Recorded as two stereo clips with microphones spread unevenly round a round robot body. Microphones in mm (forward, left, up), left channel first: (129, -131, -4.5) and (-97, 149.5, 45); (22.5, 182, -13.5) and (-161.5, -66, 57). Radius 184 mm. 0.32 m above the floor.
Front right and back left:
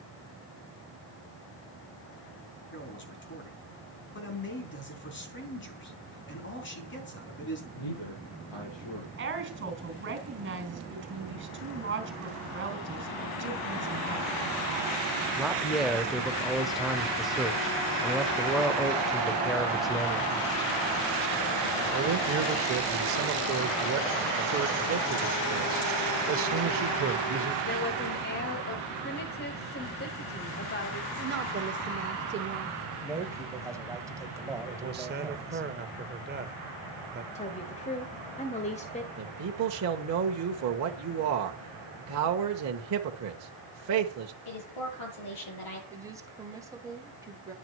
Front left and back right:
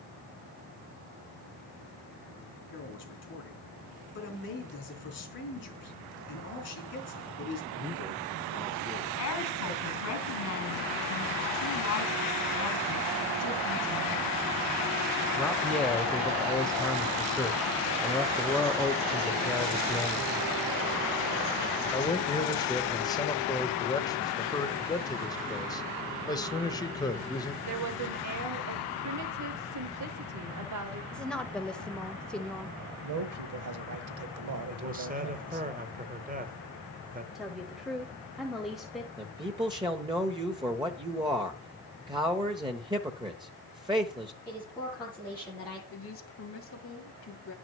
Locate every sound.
2.7 s a man speaking: 5° left, 3.5 m
7.8 s a man speaking: 45° right, 8 m
9.2 s a woman speaking: 70° left, 3.5 m
15.4 s a man speaking: 15° left, 1.1 m
21.9 s a man speaking: 95° left, 1.1 m
27.6 s a woman speaking: 95° right, 1.6 m
31.1 s a woman speaking: 105° left, 1.3 m
33.0 s a man speaking: 145° right, 1.4 m
34.7 s a man speaking: 175° left, 1.2 m
37.4 s a woman speaking: 15° right, 1.3 m
39.2 s a man speaking: 150° left, 1.2 m
44.5 s a woman speaking: 30° right, 8 m
45.9 s a woman speaking: 45° left, 2 m